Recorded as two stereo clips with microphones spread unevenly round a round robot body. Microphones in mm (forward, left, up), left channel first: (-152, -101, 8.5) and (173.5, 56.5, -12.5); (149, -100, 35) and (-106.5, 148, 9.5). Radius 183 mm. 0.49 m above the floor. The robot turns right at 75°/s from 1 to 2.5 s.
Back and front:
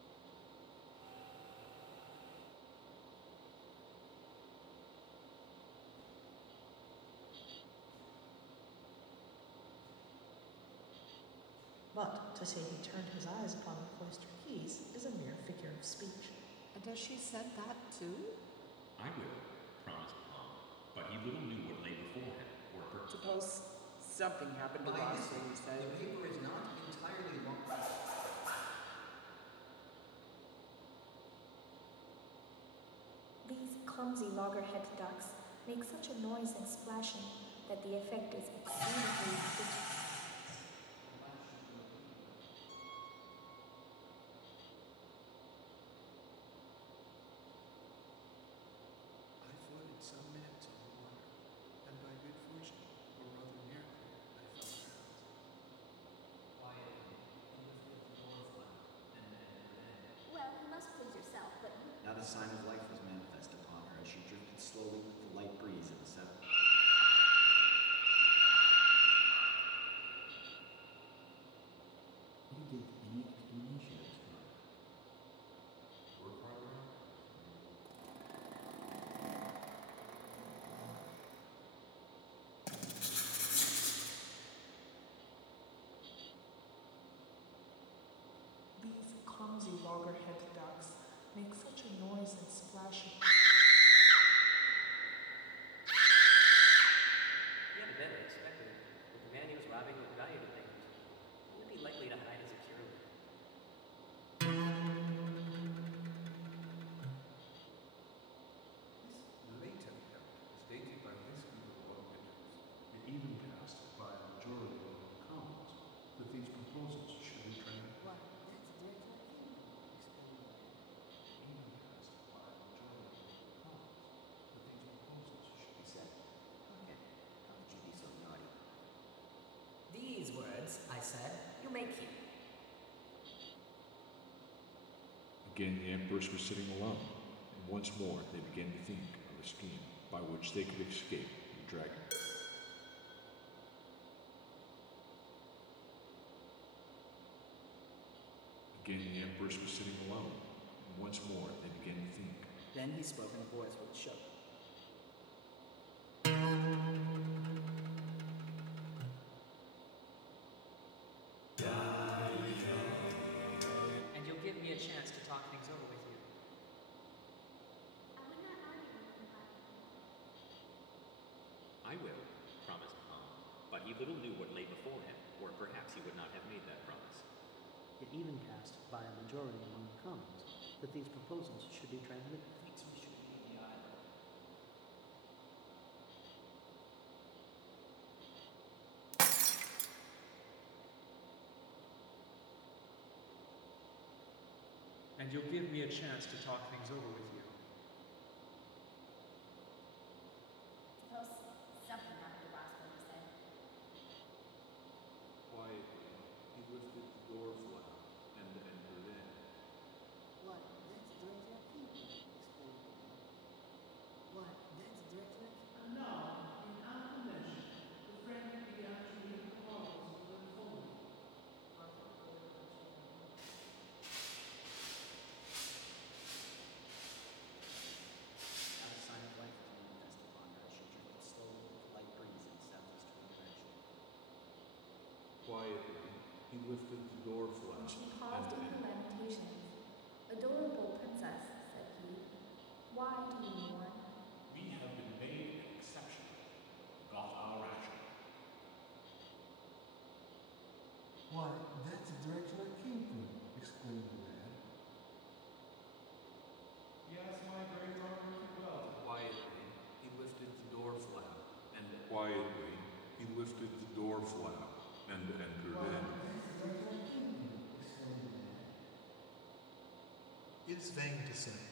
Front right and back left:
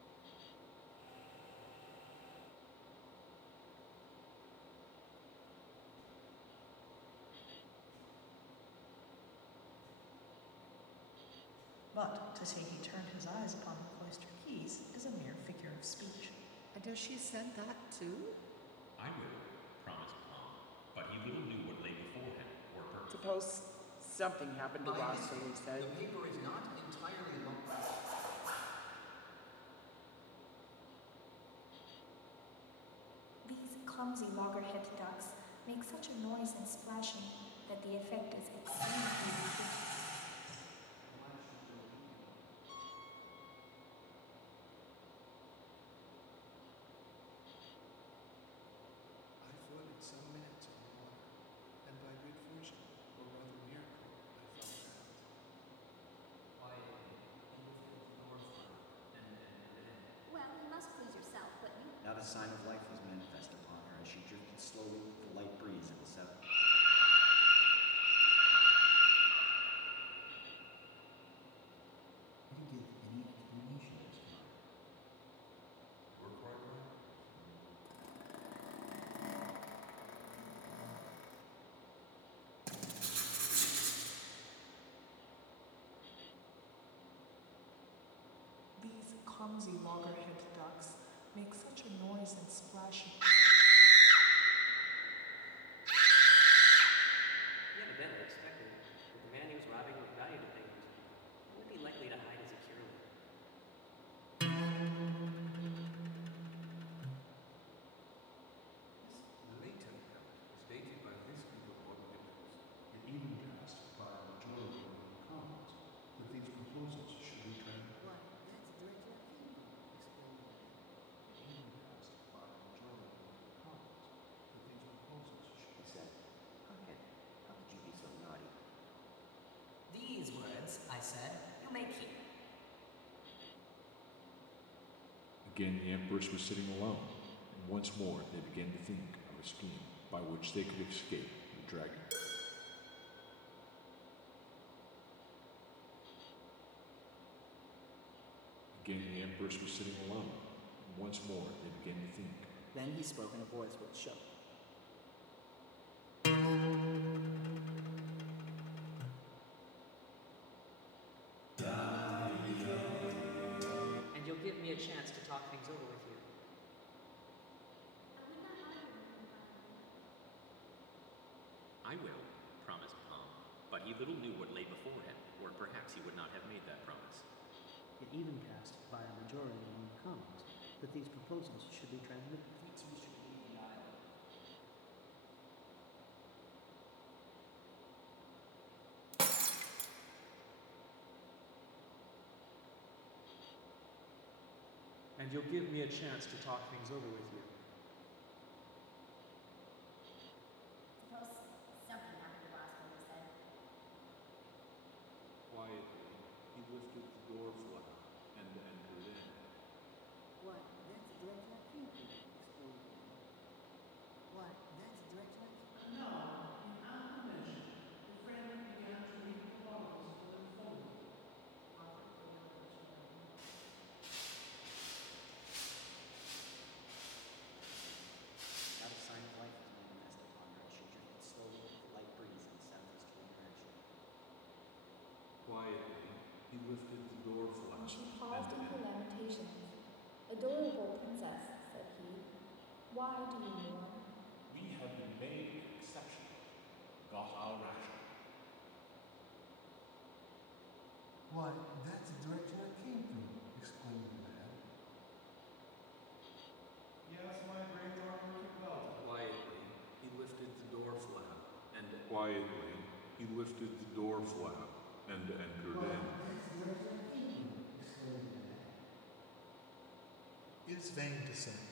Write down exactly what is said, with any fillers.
But to say he turned his eyes upon the cloister keys is a mere figure of speech. And has she said that too? I will, promised Tom, but he little knew what lay before him, or purpose. Suppose something happened to Ross when he said... The paper is not entirely long. These clumsy loggerhead ducks make such a noise and splashing that the effect is exceedingly efficient. Some minutes on the water, and by good fortune, or rather miracle, I fell around. Well, you must please yourself, but you... Now the sign of life was manifest upon her as she drifted slowly with the light breeze of the south. Did you give any explanation this time? We're quite right. These clumsy loggerhead ducks make such a noise and splashing. He had been expected that the man he was robbing would value the things. He would be likely to hide it securely. This later account is dated by this group of audiences. It even passed by a majority of the Commons that these proposals should be trained. Right. These words, I said, you may keep. Again, the Empress was sitting alone, and once more they began to think of a scheme by which they could escape the dragon. Again, the Empress was sitting alone, and once more they began to think. Then he spoke in a voice which shook. And you'll give me a chance to talk things over with you. I will, promised Tom, but he little knew what lay before him, or perhaps he would not have made that promise. It even passed by a majority among the Commons that these proposals should be transmitted. These we should leave the island. And you'll give me a chance to talk things over with you. Well, something happened to Ross when he said. Quietly, he lifted the door flap and entered in. What? That's Drexler people, exclaimed he. What? That's Drexler? No, in confirmation, the friend began to read the proposals to them forward. Now the sign of life is manifest upon her as she drifted slowly with the light breeze in the southeasterly direction. Quietly, he lifted the door flap. She paused in her lamentations. Adorable princess, said he, why do you mourn? We have been made an exception, got our ration. Why, that's the direction I came from, exclaimed the lad. Yes, my great daughter compelled. Quietly, he lifted the door flap, and quietly, he lifted the door flap, and entered well, in. It is vain to say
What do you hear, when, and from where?
6.0 s a whoosh: 85° right, 5 m
11.9 s a woman speaking: 45° right, 1.5 m
16.7 s a woman speaking: 130° left, 0.7 m
19.0 s a man speaking: 65° right, 3 m
23.1 s a woman speaking: 50° left, 0.8 m
24.8 s a man speaking: 90° right, 3 m
27.6 s a zipper: 170° right, 5.5 m
33.4 s a woman speaking: 55° right, 1.5 m
38.6 s a toilet flushing: 140° right, 2 m
41.1 s a man speaking: 175° left, 2.5 m
42.7 s a piano: 95° right, 3.5 m
49.4 s a man speaking: 15° left, 1.3 m
54.6 s crumpling: 115° right, 3 m
56.6 s a man speaking: 165° right, 3 m
60.3 s a woman speaking: 155° left, 0.9 m
62.0 s a man speaking: straight ahead, 1.4 m
66.4 s a scream: 135° right, 2.5 m
72.5 s a man speaking: 70° right, 4.5 m
76.1 s a man speaking: 80° right, 3 m
77.8 s a zipper: 20° right, 0.8 m
82.7 s writing: 175° right, 1.8 m
88.8 s a woman speaking: 125° left, 1.6 m
93.2 s a scream: 125° left, 1.6 m
97.8 s a man speaking: 100° right, 1.6 m
104.4 s a guitar: 60° left, 1.4 m
109.0 s a man speaking: 100° right, 2 m
112.9 s a man speaking: 110° right, 3.5 m
118.0 s a man speaking: straight behind, 1.3 m
121.3 s a man speaking: 135° right, 3 m
125.8 s a man speaking: 135° right, 0.9 m
129.9 s a man speaking: 55° right, 2 m
135.4 s a man speaking: 105° right, 0.7 m
142.1 s dishes clattering: 175° left, 4.5 m
148.7 s a man speaking: 165° right, 1.1 m
152.7 s a man speaking: 170° right, 0.7 m
156.2 s a guitar: 15° right, 0.7 m
161.6 s singing: 125° right, 0.8 m
164.1 s a man speaking: 135° right, 1.5 m
168.2 s a woman speaking: 125° right, 3.5 m
171.8 s a man speaking: 145° left, 0.8 m
178.0 s a man speaking: 55° right, 0.7 m
182.5 s a man speaking: 170° left, 3 m
189.1 s breaking glass: 60° left, 0.5 m
195.2 s a man speaking: 160° right, 0.9 m
201.0 s a woman speaking: 150° right, 3 m
205.5 s a man speaking: 155° left, 1.0 m
210.4 s a man speaking: 75° left, 1.3 m
214.3 s a man speaking: 40° right, 1.5 m
215.8 s a woman speaking: 100° right, 5.5 m
221.8 s a woman speaking: 170° right, 5.5 m
223.4 s footsteps: 130° right, 3.5 m; by 228.7 s 95° right, 6 m
228.8 s a man speaking: 175° right, 1.7 m
235.5 s a man speaking: 55° right, 1.4 m
237.8 s a woman speaking: 70° left, 1.6 m
244.5 s a man speaking: 125° right, 3 m
251.3 s a man speaking: 70° right, 2.5 m
257.1 s a man speaking: 140° right, 5 m
259.0 s a man speaking: 170° left, 1.7 m
262.1 s a man speaking: 150° right, 1.3 m
265.7 s a man speaking: 165° right, 3.5 m
270.7 s a man speaking: 105° right, 1.3 m